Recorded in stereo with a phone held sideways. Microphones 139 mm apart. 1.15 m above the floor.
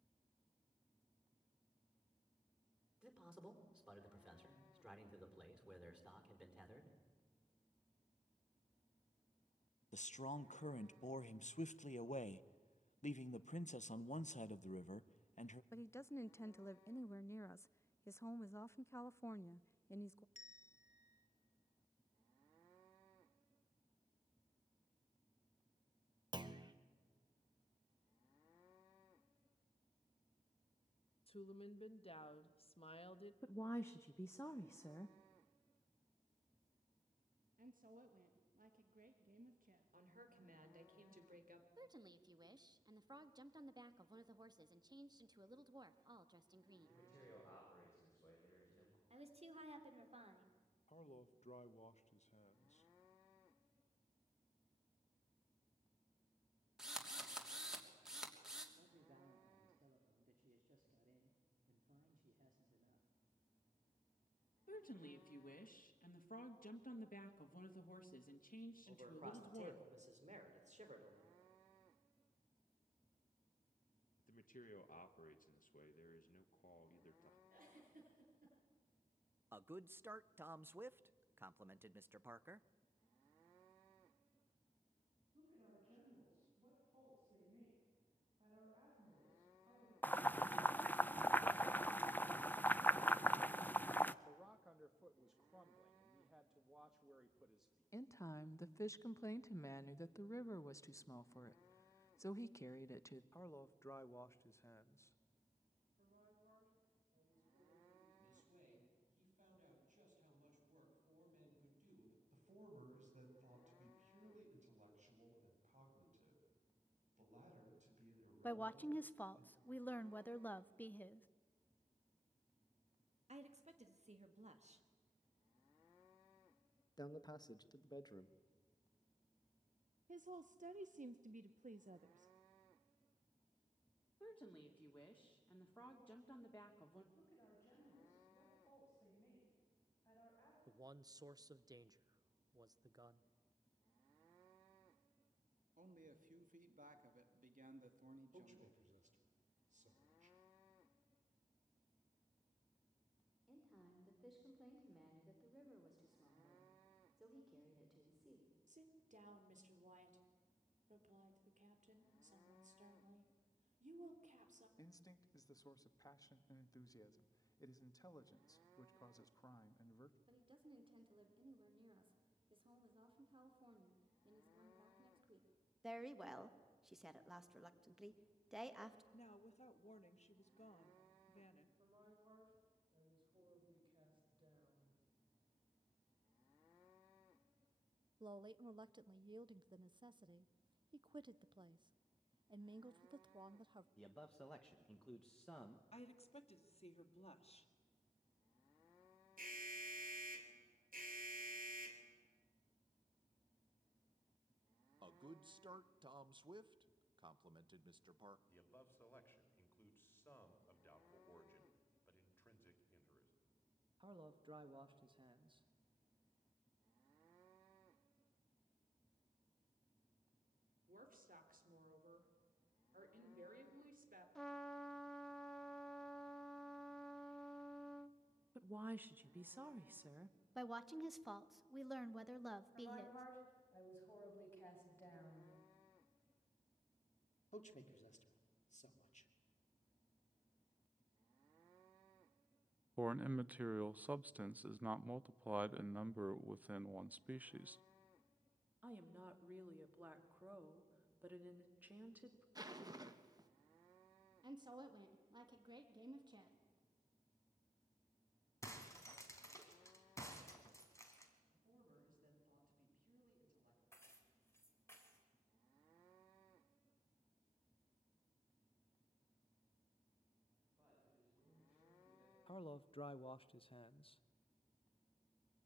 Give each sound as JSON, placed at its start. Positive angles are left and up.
{"t": 3.0, "sound": "a man speaking", "side_deg": -5, "distance_m": 4.5}
{"t": 9.9, "sound": "a man speaking", "side_deg": 60, "distance_m": 0.8}
{"t": 15.7, "sound": "a woman speaking", "side_deg": 20, "distance_m": 0.5}
{"t": 20.4, "sound": "a bell", "side_deg": 55, "distance_m": 1.7}
{"t": 26.3, "sound": "a clunk", "side_deg": -30, "distance_m": 1.1}
{"t": 31.3, "sound": "a woman speaking", "side_deg": 45, "distance_m": 1.1}
{"t": 33.4, "sound": "a woman speaking", "side_deg": 20, "distance_m": 0.9}
{"t": 37.6, "sound": "a woman speaking", "side_deg": -75, "distance_m": 1.8}
{"t": 39.9, "sound": "a woman speaking", "side_deg": -80, "distance_m": 3.5}
{"t": 41.8, "sound": "a woman speaking", "side_deg": -30, "distance_m": 1.5}
{"t": 46.8, "sound": "a man speaking", "side_deg": 20, "distance_m": 6.5}
{"t": 49.1, "sound": "a woman speaking", "side_deg": -45, "distance_m": 3.0}
{"t": 50.9, "sound": "a man speaking", "side_deg": 55, "distance_m": 1.1}
{"t": 56.8, "sound": "a drill", "side_deg": -5, "distance_m": 3.0}
{"t": 58.8, "sound": "a man speaking", "side_deg": -70, "distance_m": 3.0}
{"t": 64.7, "sound": "a woman speaking", "side_deg": 80, "distance_m": 1.9}
{"t": 68.9, "sound": "a man speaking", "side_deg": -55, "distance_m": 3.5}
{"t": 74.2, "sound": "a man speaking", "side_deg": 70, "distance_m": 1.3}
{"t": 77.5, "sound": "a giggle", "side_deg": -80, "distance_m": 8.5}
{"t": 79.5, "sound": "a man speaking", "side_deg": -15, "distance_m": 0.6}
{"t": 85.3, "sound": "a woman speaking", "side_deg": -45, "distance_m": 9.5}
{"t": 90.0, "sound": "boiling", "side_deg": 15, "distance_m": 0.6}
{"t": 94.2, "sound": "a man speaking", "side_deg": -5, "distance_m": 1.3}
{"t": 97.9, "sound": "a woman speaking", "side_deg": 20, "distance_m": 0.9}
{"t": 103.3, "sound": "a man speaking", "side_deg": 20, "distance_m": 1.0}
{"t": 106.0, "sound": "a woman speaking", "side_deg": -75, "distance_m": 6.0}
{"t": 108.1, "sound": "a man speaking", "side_deg": -65, "distance_m": 9.5}
{"t": 112.3, "sound": "a man speaking", "side_deg": -60, "distance_m": 8.0}
{"t": 118.4, "sound": "a woman speaking", "side_deg": 10, "distance_m": 0.8}
{"t": 123.3, "sound": "a woman speaking", "side_deg": -55, "distance_m": 1.5}
{"t": 127.0, "sound": "a man speaking", "side_deg": 30, "distance_m": 1.1}
{"t": 130.1, "sound": "a woman speaking", "side_deg": -65, "distance_m": 0.8}
{"t": 134.2, "sound": "a woman speaking", "side_deg": 15, "distance_m": 2.0}
{"t": 137.1, "sound": "a woman speaking", "side_deg": 20, "distance_m": 7.5}
{"t": 140.7, "sound": "a man speaking", "side_deg": -25, "distance_m": 0.8}
{"t": 145.8, "sound": "a man speaking", "side_deg": -70, "distance_m": 1.8}
{"t": 148.3, "sound": "a man speaking", "side_deg": -60, "distance_m": 4.5}
{"t": 153.5, "sound": "a woman speaking", "side_deg": 0, "distance_m": 3.5}
{"t": 158.7, "sound": "a woman speaking", "side_deg": -60, "distance_m": 3.5}
{"t": 164.8, "sound": "a man speaking", "side_deg": 25, "distance_m": 1.4}
{"t": 170.3, "sound": "a woman speaking", "side_deg": -40, "distance_m": 3.0}
{"t": 175.8, "sound": "a woman speaking", "side_deg": -5, "distance_m": 1.9}
{"t": 179.1, "sound": "a woman speaking", "side_deg": 50, "distance_m": 1.9}
{"t": 181.8, "sound": "a woman speaking", "side_deg": -35, "distance_m": 4.5}
{"t": 188.2, "sound": "a woman speaking", "side_deg": -35, "distance_m": 0.7}
{"t": 194.0, "sound": "a man speaking", "side_deg": 5, "distance_m": 1.4}
{"t": 195.9, "sound": "a woman speaking", "side_deg": 45, "distance_m": 1.9}
{"t": 199.4, "sound": "an alarm", "side_deg": -90, "distance_m": 3.5}
{"t": 205.0, "sound": "a man speaking", "side_deg": -35, "distance_m": 1.0}
{"t": 208.5, "sound": "a man speaking", "side_deg": 15, "distance_m": 3.0}
{"t": 214.0, "sound": "a man speaking", "side_deg": -35, "distance_m": 1.4}
{"t": 220.9, "sound": "a woman speaking", "side_deg": -85, "distance_m": 3.0}
{"t": 224.3, "sound": "a trumpet", "side_deg": 5, "distance_m": 1.3}
{"t": 228.6, "sound": "a woman speaking", "side_deg": -15, "distance_m": 1.2}
{"t": 230.6, "sound": "a woman speaking", "side_deg": 0, "distance_m": 1.2}
{"t": 232.7, "sound": "a woman speaking", "side_deg": 15, "distance_m": 6.0}
{"t": 237.5, "sound": "a man speaking", "side_deg": 55, "distance_m": 2.5}
{"t": 243.0, "sound": "a man speaking", "side_deg": -10, "distance_m": 0.5}
{"t": 248.8, "sound": "a woman speaking", "side_deg": -10, "distance_m": 2.5}
{"t": 252.6, "sound": "a zipper", "side_deg": -30, "distance_m": 1.5}
{"t": 254.4, "sound": "a woman speaking", "side_deg": -30, "distance_m": 2.0}
{"t": 258.6, "sound": "breaking glass", "side_deg": 20, "distance_m": 3.5}
{"t": 261.5, "sound": "a man speaking", "side_deg": -75, "distance_m": 8.5}
{"t": 263.9, "sound": "keys jangling", "side_deg": 20, "distance_m": 3.5}
{"t": 270.8, "sound": "a man speaking", "side_deg": -15, "distance_m": 9.0}
{"t": 272.5, "sound": "a man speaking", "side_deg": 40, "distance_m": 0.7}